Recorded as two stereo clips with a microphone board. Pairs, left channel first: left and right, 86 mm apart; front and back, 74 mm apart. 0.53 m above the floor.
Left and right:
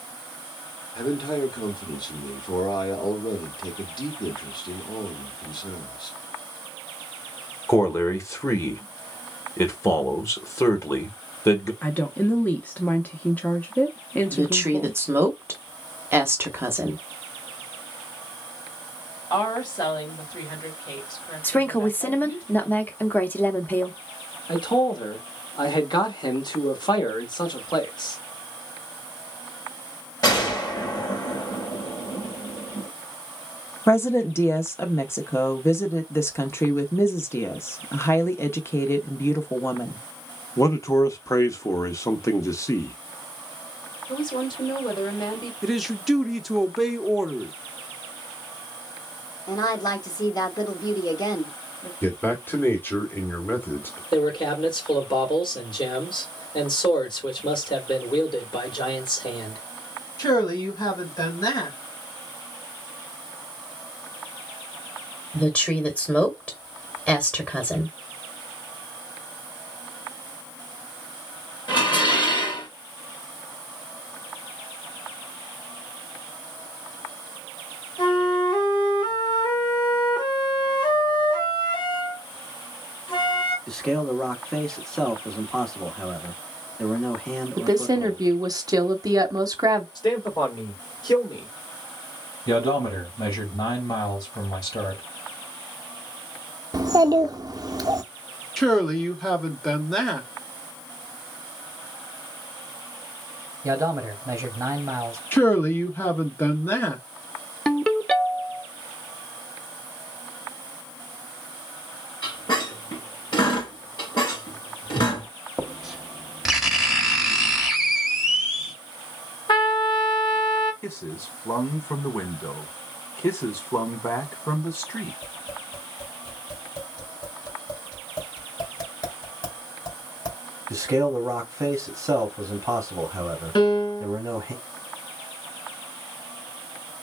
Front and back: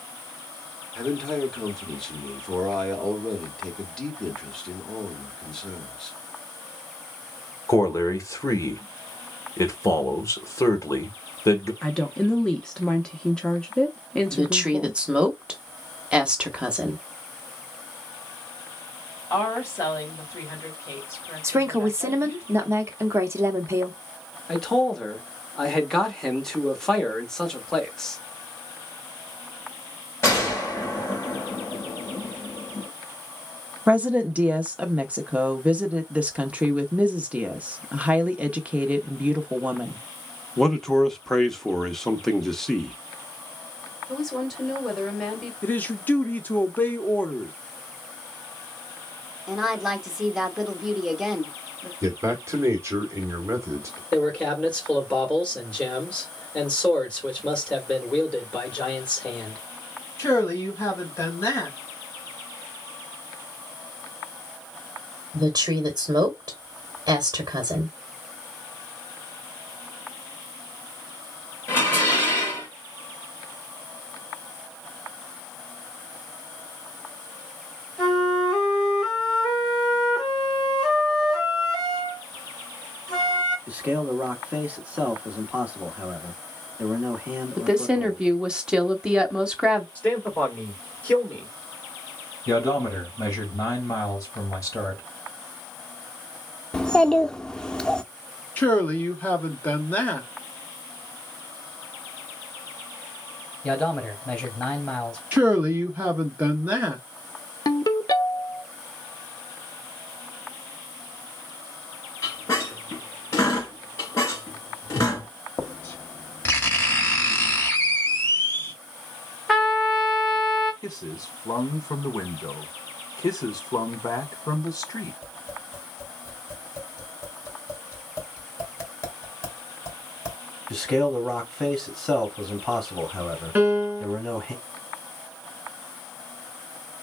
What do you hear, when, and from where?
0.9 s a man speaking: 85° left, 1.5 m
7.7 s a man speaking: 40° left, 1.1 m
11.8 s a woman speaking: 65° left, 0.7 m
14.3 s a woman speaking: 115° right, 0.9 m
19.3 s a woman speaking: 55° left, 2 m
21.4 s a woman speaking: 150° left, 0.8 m
24.5 s a man speaking: 85° left, 1.2 m
30.2 s a gunshot: 55° left, 2 m
33.9 s a woman speaking: 125° left, 0.7 m
40.6 s a man speaking: 85° left, 0.7 m
44.1 s a woman speaking: 90° left, 1.9 m
45.6 s a man speaking: 5° right, 0.7 m
49.5 s a woman speaking: 100° left, 1.4 m
52.0 s a man speaking: 145° left, 1.5 m
54.1 s a man speaking: 75° left, 2 m
60.2 s a man speaking: 50° left, 2 m
65.3 s a woman speaking: 170° left, 1.2 m
71.7 s dishes clattering: 60° left, 2 m
78.0 s a flute: 85° left, 2.5 m
83.7 s a man speaking: 160° left, 1.0 m
87.6 s a woman speaking: 105° right, 0.8 m
90.0 s a man speaking: 70° left, 2 m
92.5 s a man speaking: 50° left, 2 m
96.7 s a child speaking: 75° right, 0.6 m
98.6 s a man speaking: 10° left, 1.1 m
103.6 s a man speaking: 70° right, 1.2 m
105.3 s a man speaking: 135° left, 0.7 m
107.7 s a ringtone: 10° left, 0.6 m
112.2 s a squeak: 55° left, 1.9 m
115.6 s writing: 5° right, 1.1 m
119.5 s a trumpet: 90° left, 1.1 m
120.8 s a man speaking: 35° left, 1.5 m
125.2 s tapping: 55° left, 2.5 m
130.7 s a man speaking: 80° right, 1.3 m
133.6 s a piano: 115° left, 1.1 m